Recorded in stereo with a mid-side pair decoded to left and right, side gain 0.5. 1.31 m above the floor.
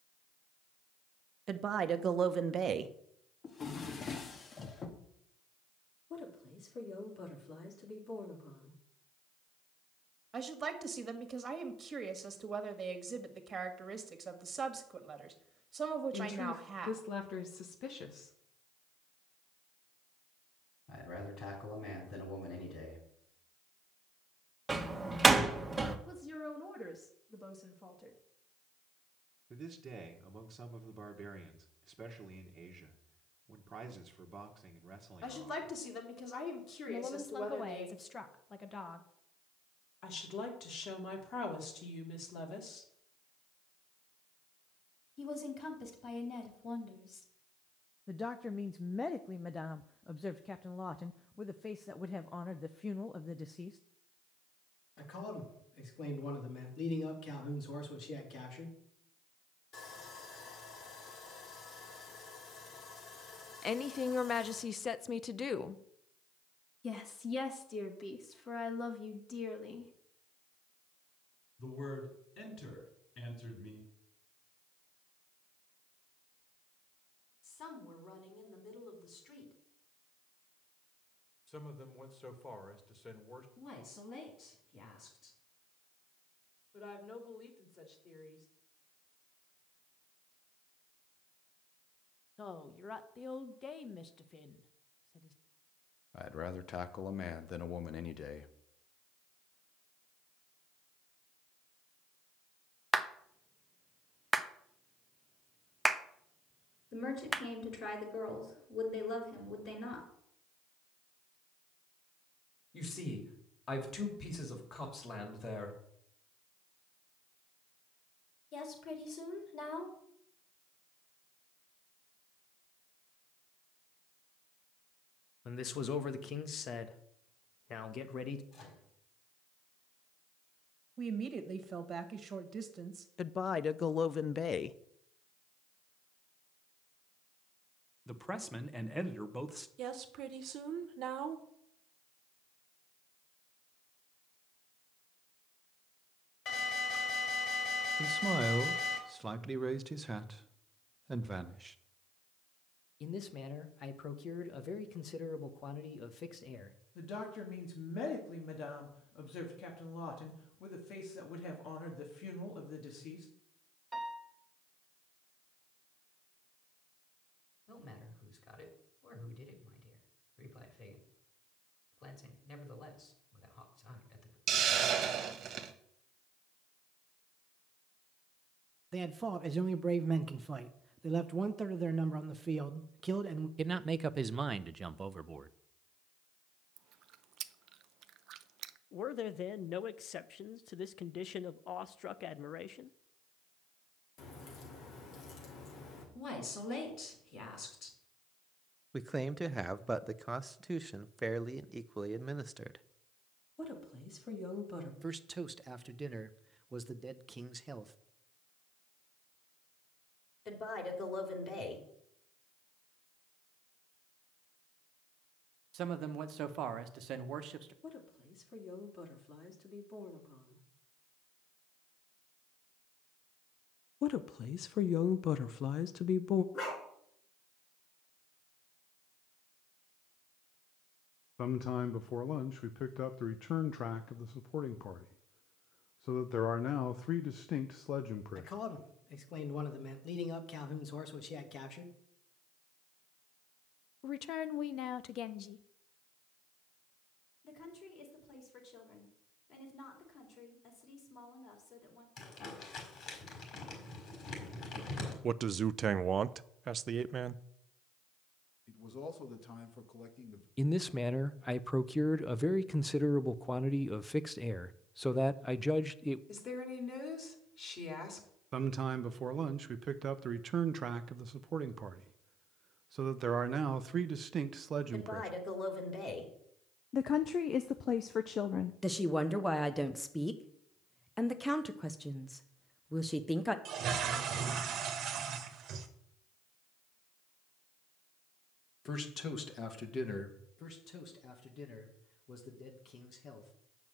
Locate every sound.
1.5 s a woman speaking: 50° right, 0.9 m
3.4 s a drawer: 40° left, 1.4 m
6.1 s a woman speaking: 65° left, 3.5 m
10.3 s a woman speaking: 40° right, 1.9 m
16.1 s a woman speaking: 70° left, 1.3 m
20.9 s a man speaking: 55° left, 4 m
24.7 s a door slam: 20° right, 1.5 m
26.1 s a woman speaking: 10° left, 1.7 m
29.5 s a man speaking: 35° right, 1.5 m
35.2 s a woman speaking: 55° left, 3 m
36.9 s a woman speaking: 35° left, 1.5 m
40.0 s a woman speaking: 65° left, 3 m
45.2 s a woman speaking: 55° left, 3.5 m
48.1 s a woman speaking: 20° left, 0.6 m
55.0 s a man speaking: 65° left, 3.5 m
59.7 s sawing: 65° left, 4 m
63.6 s a woman speaking: 40° left, 0.7 m
66.8 s a woman speaking: 45° left, 2 m
71.6 s a man speaking: 60° left, 5 m
77.4 s a woman speaking: 60° left, 4.5 m
81.5 s a man speaking: 25° left, 2 m
83.6 s a woman speaking: 50° left, 3.5 m
86.7 s a woman speaking: 45° left, 3 m
92.4 s a woman speaking: 40° left, 1.1 m
96.1 s a man speaking: 60° left, 0.9 m
102.9 s a clap: 10° right, 0.9 m
106.9 s a woman speaking: 60° left, 4.5 m
112.7 s a man speaking: 40° left, 2.5 m
118.5 s a woman speaking: 65° left, 3.5 m
125.5 s a man speaking: 60° left, 1.2 m
128.5 s a microwave: 55° left, 4 m
131.0 s a woman speaking: 45° right, 1.7 m
133.2 s a woman speaking: 45° left, 0.5 m
138.1 s a man speaking: straight ahead, 1.2 m
139.8 s a woman speaking: 70° right, 1.2 m
146.4 s an alarm: 65° left, 4.5 m
148.0 s a man speaking: 20° right, 1.0 m
153.0 s a man speaking: 55° left, 1.2 m
156.9 s a woman speaking: 65° left, 2.0 m
163.9 s a piano: 10° right, 1.9 m
167.7 s a man speaking: 50° left, 3.5 m
174.5 s a hiss: 65° right, 1.4 m
178.9 s a man speaking: 30° right, 0.7 m
183.6 s a man speaking: 30° right, 0.6 m
186.8 s chewing: 65° right, 0.5 m
188.9 s a man speaking: 65° left, 0.5 m
194.2 s a crack: 70° left, 2.5 m
196.2 s a woman speaking: 55° left, 4.5 m
198.9 s a man speaking: 15° right, 0.6 m
203.6 s a woman speaking: 40° left, 2.5 m
205.0 s a man speaking: 25° right, 0.8 m
210.4 s a woman speaking: 50° left, 3 m
215.7 s a man speaking: 70° right, 1.0 m
217.8 s a woman speaking: 50° left, 2.5 m
224.0 s a woman speaking: 60° left, 0.5 m
226.5 s a dog barking: 60° left, 4.5 m
231.4 s a man speaking: 65° left, 0.6 m
238.3 s a man speaking: 60° left, 1.7 m
244.0 s a woman speaking: 70° left, 0.7 m
247.4 s a woman speaking: 65° left, 3.5 m
252.2 s crumpling: 60° left, 4.5 m
255.2 s a man speaking: 45° right, 0.5 m
258.7 s a man speaking: 55° left, 1.4 m
260.6 s a man speaking: 10° left, 0.6 m
266.3 s a woman speaking: 50° left, 3 m
268.5 s a man speaking: 45° right, 0.7 m
274.9 s a woman speaking: 50° left, 3 m
276.9 s a woman speaking: 50° left, 0.5 m
278.8 s a woman speaking: 5° left, 0.8 m
283.6 s a toilet flushing: 65° right, 1.3 m
288.9 s a man speaking: 50° left, 1.9 m
290.6 s a man speaking: 60° left, 1.7 m